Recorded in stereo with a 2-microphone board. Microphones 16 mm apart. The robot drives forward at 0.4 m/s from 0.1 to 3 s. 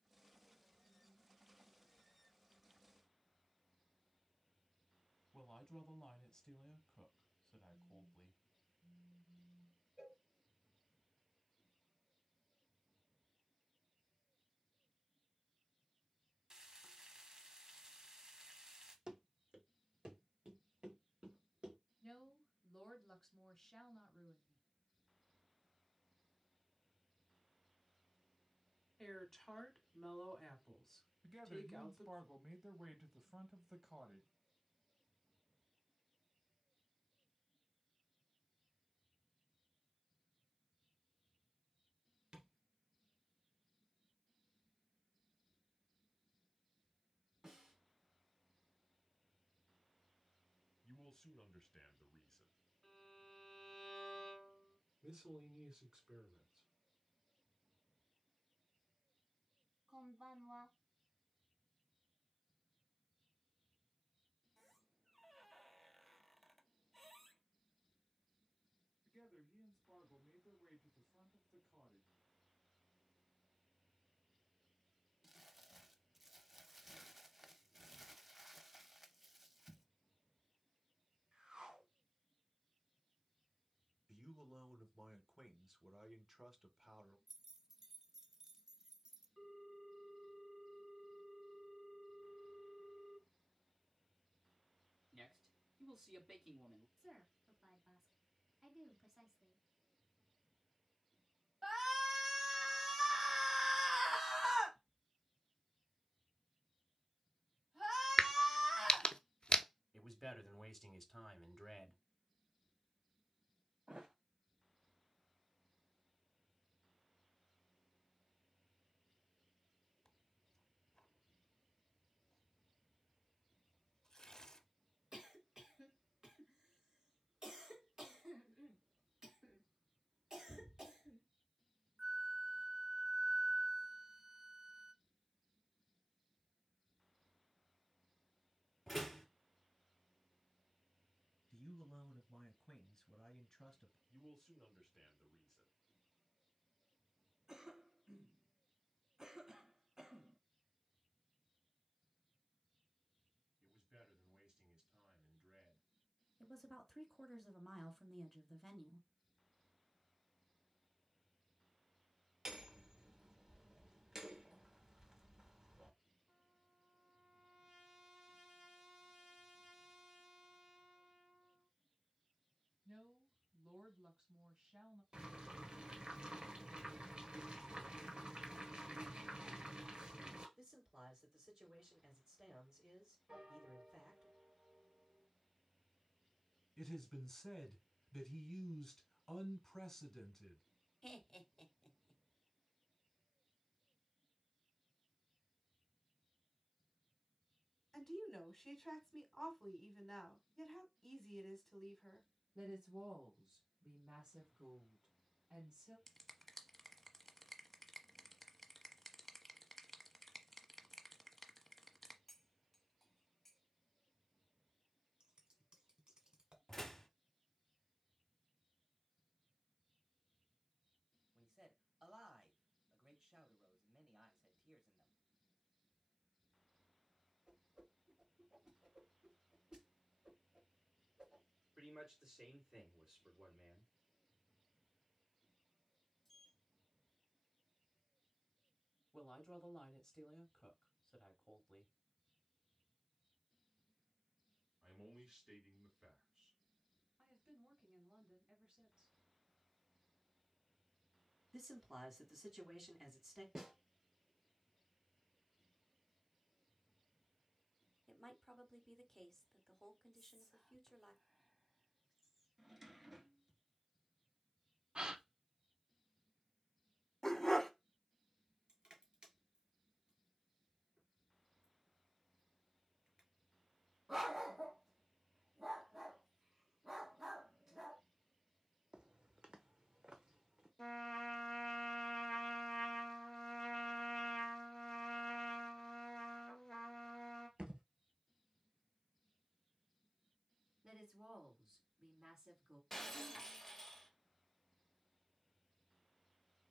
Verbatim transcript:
Well, I draw the line at stealing a cook, said I coldly. No, Lord Luxmore shall not ruin me. Ere tart, mellow apples. Together, Take you out and the... Sparkle made their way to the front of the cottage. You will soon understand the reason. Miscellaneous experiments. こんばんは。Together, he and Sparkle made their way to the front of the cottage. To you alone of my acquaintance would I entrust a powder. Next, you will see a baking woman. Sir, replied Bosk. I do, precisely. Ah! Ah! It was better than wasting his time in dread. To you alone of my acquaintance would I entrust a... You will soon understand the reason. It was better than wasting his time in dread. It was about three quarters of a mile from the edge of the venue. No, Lord Luxmore shall not... This implies that the situation as it stands is, either in fact... It has been said that he used unprecedented... And do you know, she attracts me awfully even now, yet how easy it is to leave her. Let its walls be massive gold and silk. When he said, "Alive!" a great shout arose, and many eyes had tears in them. Pretty much the same thing, whispered one man. Well, I draw the line at stealing a cook, said I coldly. I am only stating the facts. I have been working in London ever since. This implies that the situation as it stands... It might probably be the case that the whole condition of the future life... Let its walls be massive gold.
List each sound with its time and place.
5.3 s a woman speaking: 40° left (ahead or behind), 1.2 m
7.7 s a phone buzzing: 20° left (ahead or behind), 1.6 m
10.0 s a cowbell: 25° right (ahead or behind), 3 m
16.5 s frying: 35° right (ahead or behind), 0.9 m
19.1 s running footsteps: 45° right (ahead or behind), 0.7 m; by 21.8 s 85° right, 2.0 m
22.0 s a woman speaking: 15° left (ahead or behind), 1.1 m
29.0 s a woman speaking: 25° left (ahead or behind), 1.3 m
31.2 s a man speaking: 15° right (ahead or behind), 0.9 m
42.3 s tapping: 65° right (ahead or behind), 1.4 m
47.4 s a snare drum: 30° right (ahead or behind), 2 m
50.8 s a man speaking: 30° left (ahead or behind), 1.2 m
52.8 s a violin: 15° left (ahead or behind), 2.5 m
55.0 s a man speaking: 40° right (ahead or behind), 2.5 m
59.9 s a woman speaking: 40° right (ahead or behind), 1.5 m
64.6 s a squeak: 10° left (ahead or behind), 0.6 m
69.0 s a man speaking: 15° left (ahead or behind), 1.7 m
75.2 s crumpling: 10° right (ahead or behind), 0.6 m
81.3 s a whoosh: 55° right (ahead or behind), 1.2 m
84.1 s a man speaking: 15° right (ahead or behind), 0.9 m
87.3 s keys jangling: 25° right (ahead or behind), 0.6 m
89.4 s a ringtone: 5° left (ahead or behind), 1.0 m
95.1 s a man speaking: 15° right (ahead or behind), 2.5 m
97.0 s a woman speaking: 10° right (ahead or behind), 3 m
101.6 s a shout: 20° right (ahead or behind), 1.5 m
108.2 s a crack: 70° left (ahead or behind), 0.6 m
109.9 s a man speaking: 15° left (ahead or behind), 1.0 m
113.9 s a thud: 80° right, 1.0 m
120.0 s tearing paper: 40° left (ahead or behind), 0.6 m
125.1 s a cough: 30° right (ahead or behind), 3 m
132.0 s a flute: 25° right (ahead or behind), 0.6 m
138.9 s a door slam: centre (ahead or behind), 2 m
141.5 s a man speaking: 30° left (ahead or behind), 1.3 m
144.1 s a man speaking: centre (ahead or behind), 1.1 m
147.5 s a cough: 40° right (ahead or behind), 1.2 m
153.6 s a man speaking: 40° right (ahead or behind), 3 m
156.4 s a woman speaking: 10° left (ahead or behind), 1.1 m
162.4 s hammering: 30° right (ahead or behind), 1.1 m
166.3 s a trumpet: 40° right (ahead or behind), 1.4 m
172.8 s a woman speaking: 45° right (ahead or behind), 2.0 m
175.1 s boiling: 75° right (ahead or behind), 1.2 m
180.6 s a man speaking: 35° right (ahead or behind), 3 m
183.3 s a piano: 65° right (ahead or behind), 0.7 m
186.8 s a man speaking: 25° left (ahead or behind), 1.5 m
191.0 s laughter: 30° left (ahead or behind), 1.0 m
197.9 s a woman speaking: 20° left (ahead or behind), 1.3 m
202.6 s a woman speaking: 40° right (ahead or behind), 2.0 m
206.1 s a finger snap: 10° left (ahead or behind), 0.8 m
212.3 s cutlery clinking: 10° left (ahead or behind), 1.1 m
215.2 s scissors: 50° right (ahead or behind), 1.4 m
216.7 s a door slam: 25° left (ahead or behind), 0.8 m
221.3 s a man speaking: 30° right (ahead or behind), 1.5 m
227.5 s a whoosh: 40° right (ahead or behind), 2.5 m
231.8 s a man speaking: 30° right (ahead or behind), 3 m
236.2 s a sliding door: 10° left (ahead or behind), 1.4 m
239.1 s a woman speaking: 20° left (ahead or behind), 1.0 m
244.8 s a man speaking: 30° right (ahead or behind), 3 m
247.2 s a woman speaking: 50° right (ahead or behind), 2.5 m
251.5 s a man speaking: 15° right (ahead or behind), 2.0 m
253.6 s a snare drum: 25° right (ahead or behind), 1.9 m
258.1 s a woman speaking: 20° left (ahead or behind), 1.1 m
260.1 s whispering: 5° right (ahead or behind), 1.6 m
262.6 s a drawer: 5° right (ahead or behind), 1.2 m
264.9 s a gasp: 60° right (ahead or behind), 0.5 m
267.2 s a dog barking: 25° left (ahead or behind), 0.8 m
268.7 s crushing: 55° right (ahead or behind), 2.5 m
274.1 s a dog barking: 15° right (ahead or behind), 1.1 m
278.9 s footsteps: 70° right (ahead or behind), 0.5 m; by 280.7 s 60° right (ahead or behind), 1.4 m
280.8 s a trumpet: 35° left (ahead or behind), 1.2 m
287.6 s a thud: 85° right, 1.4 m
290.8 s a woman speaking: 30° right (ahead or behind), 3 m
292.9 s breaking glass: 20° left (ahead or behind), 1.8 m